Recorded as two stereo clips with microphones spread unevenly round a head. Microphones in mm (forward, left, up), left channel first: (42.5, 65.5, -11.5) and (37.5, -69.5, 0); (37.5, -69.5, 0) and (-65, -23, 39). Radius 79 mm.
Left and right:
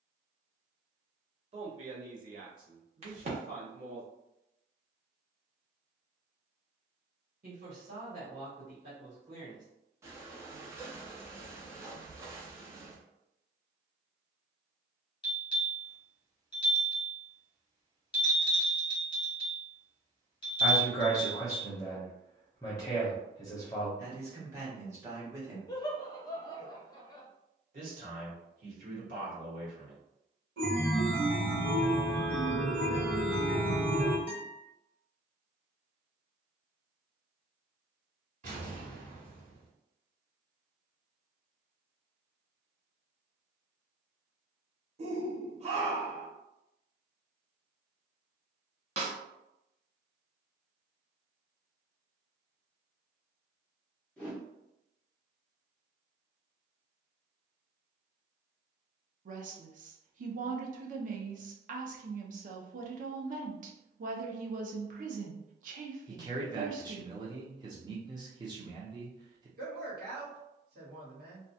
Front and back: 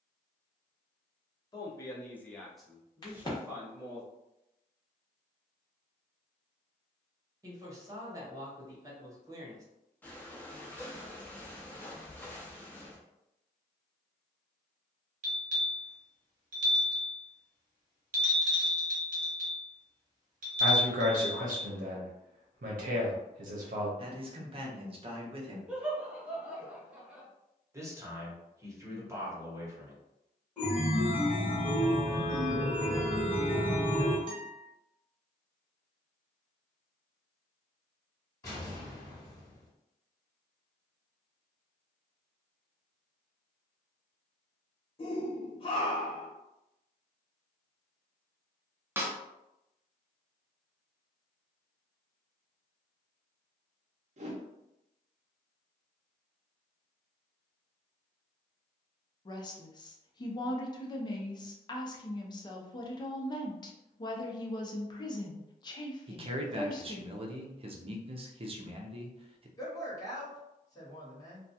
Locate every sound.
1.5 s a man speaking: 50° right, 0.9 m; by 4.0 s 140° right, 1.4 m
3.0 s a crack: 85° right, 1.0 m
7.4 s a man speaking: 140° right, 1.3 m
10.0 s breathing: 125° right, 0.5 m
15.2 s a bell: 135° left, 0.8 m
20.6 s a man speaking: 155° left, 0.6 m
24.0 s a man speaking: 165° right, 0.8 m
25.7 s laughter: 55° left, 0.6 m
27.7 s a man speaking: 135° right, 1.2 m
30.6 s a chime: 100° right, 1.6 m
34.3 s a guitar: 170° left, 0.7 m
38.4 s an explosion: 90° right, 1.7 m
45.0 s a shout: 50° right, 1.1 m
49.0 s a snare drum: 120° right, 0.8 m
54.2 s a whoosh: 160° left, 0.7 m
59.2 s a woman speaking: 65° right, 0.7 m
66.1 s a man speaking: 160° right, 0.6 m
69.6 s a man speaking: 85° right, 1.4 m